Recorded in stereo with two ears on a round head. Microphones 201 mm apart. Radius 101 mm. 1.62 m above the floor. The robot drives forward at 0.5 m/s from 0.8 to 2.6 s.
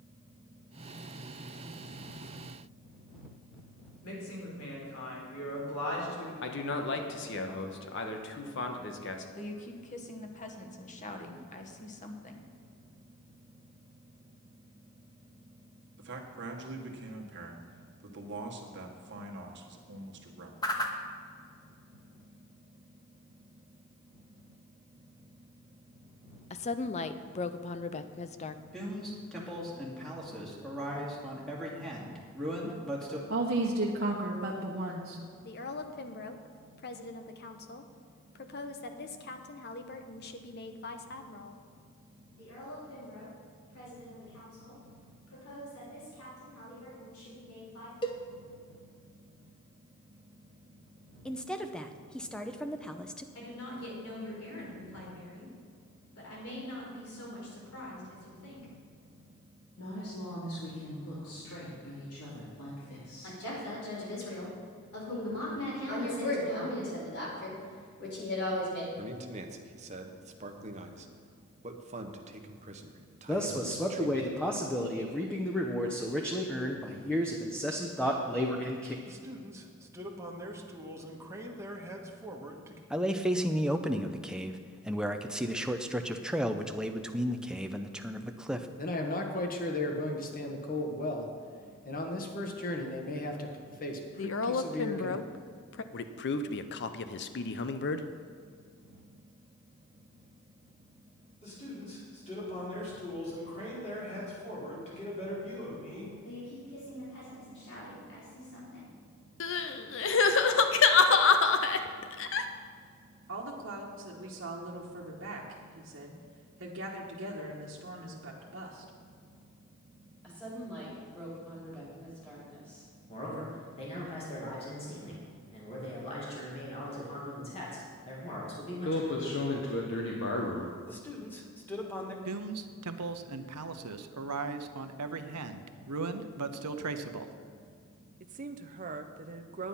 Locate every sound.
4.0 s a woman speaking: 80° left, 4 m
6.4 s a man speaking: 55° left (ahead or behind), 1.2 m
9.3 s a woman speaking: 35° left (ahead or behind), 1.3 m
16.0 s a man speaking: 60° right (ahead or behind), 1.6 m
20.6 s a whoosh: 20° left (ahead or behind), 1.0 m
26.5 s a woman speaking: 30° left (ahead or behind), 0.6 m
28.7 s a man speaking: 5° left (ahead or behind), 2.5 m
33.3 s a woman speaking: 45° right (ahead or behind), 1.1 m
35.4 s a woman speaking: 50° left (ahead or behind), 1.0 m
42.4 s a woman speaking: 80° left, 4 m
48.0 s a cowbell: 25° left (ahead or behind), 1.0 m
51.2 s a woman speaking: 5° left (ahead or behind), 0.6 m
53.4 s a woman speaking: 75° left (ahead or behind), 4.5 m
59.8 s a woman speaking: 80° left, 2.5 m
63.2 s a woman speaking: 85° left, 5 m
65.9 s a woman speaking: 50° left (ahead or behind), 4 m
69.0 s a man speaking: 30° right (ahead or behind), 1.0 m
73.3 s a man speaking: 5° left (ahead or behind), 0.9 m
79.0 s a man speaking: 15° right (ahead or behind), 1.3 m
82.9 s a man speaking: 5° right (ahead or behind), 0.6 m
88.8 s a man speaking: 45° left (ahead or behind), 1.5 m
94.2 s a woman speaking: 60° left (ahead or behind), 0.7 m
95.9 s a man speaking: 55° left (ahead or behind), 0.7 m
101.4 s a man speaking: 30° left (ahead or behind), 4.5 m
106.2 s a woman speaking: 60° left (ahead or behind), 4 m
109.4 s crying: 60° left (ahead or behind), 0.7 m
113.3 s a woman speaking: 60° right (ahead or behind), 1.3 m
120.2 s a woman speaking: 5° left (ahead or behind), 4.5 m
123.1 s a man speaking: 30° left (ahead or behind), 2.5 m
128.8 s a man speaking: 55° left (ahead or behind), 1.1 m
130.9 s a man speaking: 10° left (ahead or behind), 1.7 m
132.2 s a man speaking: 85° right, 0.8 m
138.2 s a woman speaking: 35° right (ahead or behind), 0.5 m